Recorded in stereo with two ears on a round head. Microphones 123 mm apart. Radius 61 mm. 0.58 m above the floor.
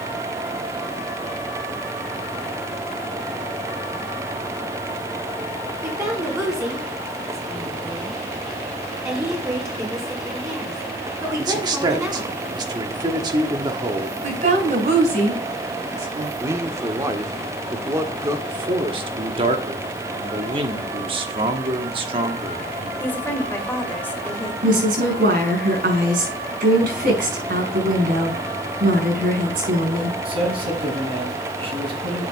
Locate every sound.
5.8 s a woman speaking: 25° right (ahead or behind), 5.5 m
11.4 s a man speaking: 30° right (ahead or behind), 1.3 m
14.2 s a woman speaking: 55° right (ahead or behind), 4.5 m
16.4 s a man speaking: 20° right (ahead or behind), 1.1 m
18.5 s a man speaking: 40° right (ahead or behind), 1.3 m
23.0 s a woman speaking: 15° left (ahead or behind), 2.5 m
24.6 s a woman speaking: 75° right (ahead or behind), 6 m
30.2 s a man speaking: 40° right (ahead or behind), 4 m